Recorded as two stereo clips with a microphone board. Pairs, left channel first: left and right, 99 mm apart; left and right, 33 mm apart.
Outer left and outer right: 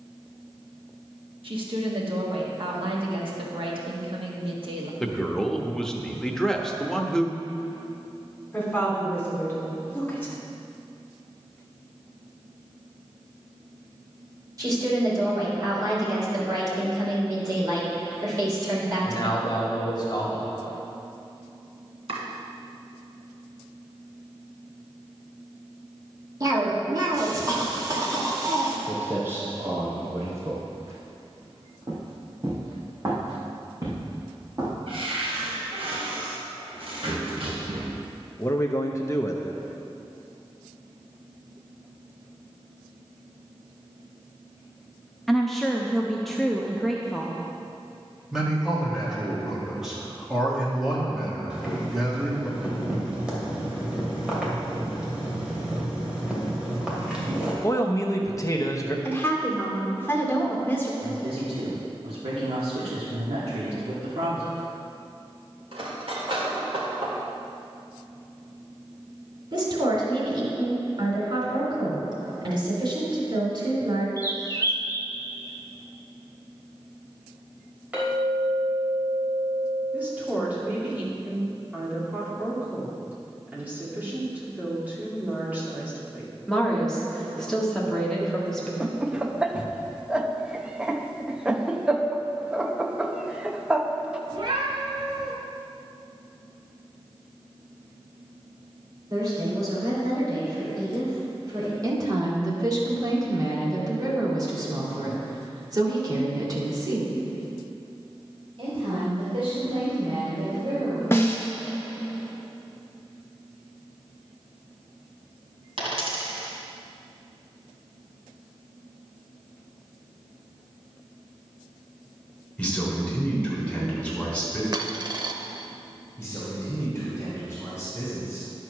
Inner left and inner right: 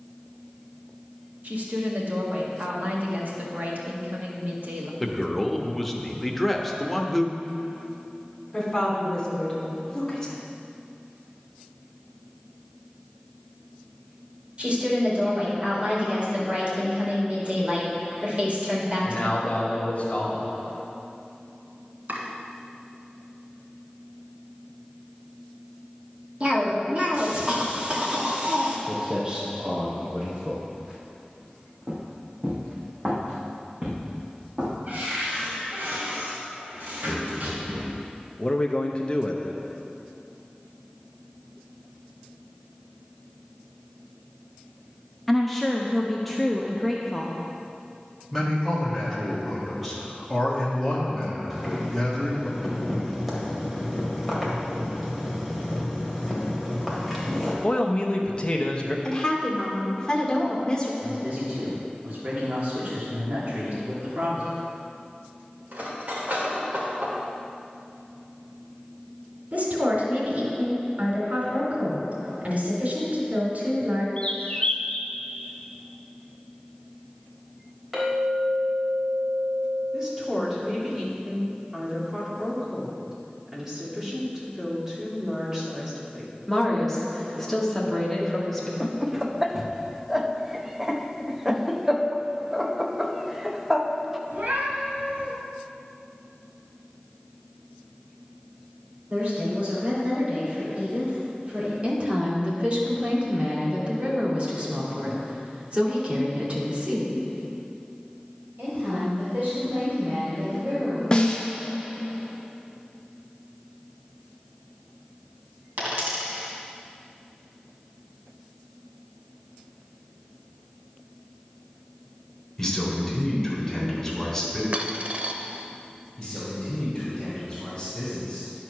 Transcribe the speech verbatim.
She stood in the doorway, outlined against the bright incoming midday light. The girl who was neatly dressed, the one who Her father whispered, "Look at him." She stood in the doorway, outlined against the bright incoming midday light, her face turned back to Now God looks softly. No, no. Footsteps on a wooden floor. What are we going to do with it? And I'm sure he'll be true and grateful. Many other natural products are in one manner gathered. Boiled mealy potatoes are and happy, Mama, but a little miserable. And busy too, was breaking off switches from the nut tree to whip the frogs up. This torch may be eaten either hot or cold, and is sufficient to fill two large. This torch may be eaten either hot or cold, and is sufficient to fill two large-sized plates. Marius, still separated from his parents. Thursday was a red letter day for Edith. For in time, the fish complained to man that the river was too small for it, so he carried it to the sea. In time, the fish complained to man that the river was He still continued to attend to his wife's business. He still continued to attend to his wife's business.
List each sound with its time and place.
1.4 s a woman speaking: 60° right (ahead or behind), 1.6 m
5.0 s a man speaking: 5° left (ahead or behind), 1.0 m
8.5 s a woman speaking: 15° left (ahead or behind), 3 m
14.6 s a woman speaking: 40° right (ahead or behind), 3.5 m
19.0 s a man speaking: 45° left (ahead or behind), 1.6 m
22.1 s chopping: 75° right (ahead or behind), 2.0 m
26.4 s a cough: 35° right (ahead or behind), 2.0 m
28.9 s footsteps: 20° right (ahead or behind), 1.9 m; by 34.7 s 35° right (ahead or behind), 5 m
34.9 s a cupboard door: 65° right (ahead or behind), 3.5 m
38.4 s a man speaking: 30° left (ahead or behind), 0.6 m
45.3 s a woman speaking: centre (ahead or behind), 0.6 m
48.3 s a man speaking: 5° right (ahead or behind), 1.8 m
51.5 s boiling: 10° right (ahead or behind), 2.5 m
57.6 s a man speaking: 35° left (ahead or behind), 0.9 m
59.0 s a woman speaking: 20° left (ahead or behind), 2.0 m
61.0 s a man speaking: 70° right (ahead or behind), 1.5 m
65.7 s cutlery clinking: 65° right (ahead or behind), 1.9 m
69.5 s a woman speaking: 55° right (ahead or behind), 3 m
74.2 s a bird: 35° left (ahead or behind), 0.8 m
77.9 s a clink: 15° right (ahead or behind), 3 m
79.9 s a woman speaking: 15° right (ahead or behind), 2.5 m
86.5 s a woman speaking: 5° left (ahead or behind), 1.9 m
88.8 s laughter: 10° right (ahead or behind), 0.8 m
94.3 s a cat meowing: 60° right (ahead or behind), 2.5 m
99.1 s a woman speaking: 40° right (ahead or behind), 3 m
101.8 s a woman speaking: 40° right (ahead or behind), 2 m
108.6 s a woman speaking: 60° right (ahead or behind), 3.5 m
111.1 s a snare drum: 25° left (ahead or behind), 1.2 m
115.8 s a dropped coin: 65° right (ahead or behind), 2.5 m
122.6 s a man speaking: 10° left (ahead or behind), 3.5 m
124.7 s a dropped coin: 45° right (ahead or behind), 0.7 m
126.2 s a man speaking: 15° left (ahead or behind), 2.5 m